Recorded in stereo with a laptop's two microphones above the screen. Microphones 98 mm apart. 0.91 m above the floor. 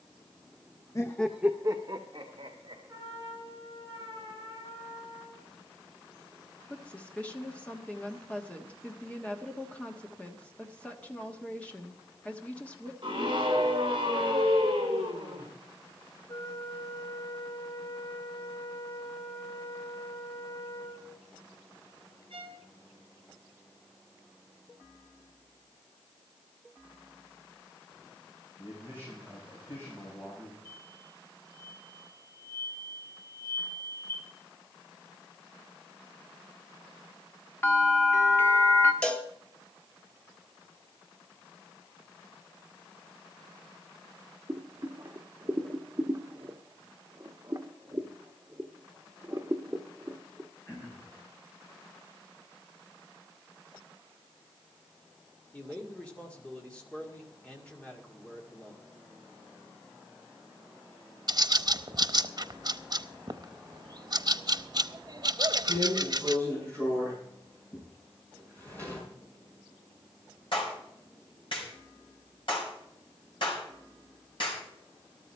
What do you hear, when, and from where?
0.9 s laughter: 35° left (ahead or behind), 0.8 m; by 2.8 s 70° right (ahead or behind), 1.9 m
2.9 s a trumpet: 30° right (ahead or behind), 6.5 m
6.7 s a woman speaking: 15° left (ahead or behind), 1.3 m
13.0 s a scream: 50° right (ahead or behind), 4 m
16.3 s a flute: 65° left (ahead or behind), 1.7 m
22.3 s a violin: 65° right (ahead or behind), 1.8 m
28.6 s a man speaking: 25° left (ahead or behind), 6 m
30.6 s an explosion: 5° left (ahead or behind), 5.5 m
37.6 s a bell: 25° left (ahead or behind), 0.9 m
39.0 s a cowbell: 10° left (ahead or behind), 1.1 m
44.5 s boiling: 35° right (ahead or behind), 0.7 m
50.7 s throat clearing: 30° left (ahead or behind), 4.5 m
55.5 s a man speaking: 10° left (ahead or behind), 1.9 m
61.3 s a bird: 45° right (ahead or behind), 0.6 m
65.7 s a drawer: 15° left (ahead or behind), 6.5 m
70.5 s a clap: 60° left (ahead or behind), 5 m